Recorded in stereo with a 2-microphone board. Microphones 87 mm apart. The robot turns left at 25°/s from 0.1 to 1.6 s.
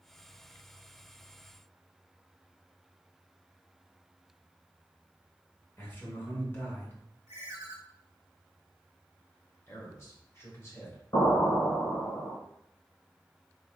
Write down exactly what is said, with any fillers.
After Muhammad died, Erez shook his head.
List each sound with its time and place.
5.8 s a man speaking: 25° left (ahead or behind), 1.3 m
7.3 s a ringtone: 35° right (ahead or behind), 0.8 m
9.7 s a man speaking: 35° left (ahead or behind), 1.5 m
11.1 s an explosion: 35° left (ahead or behind), 1.3 m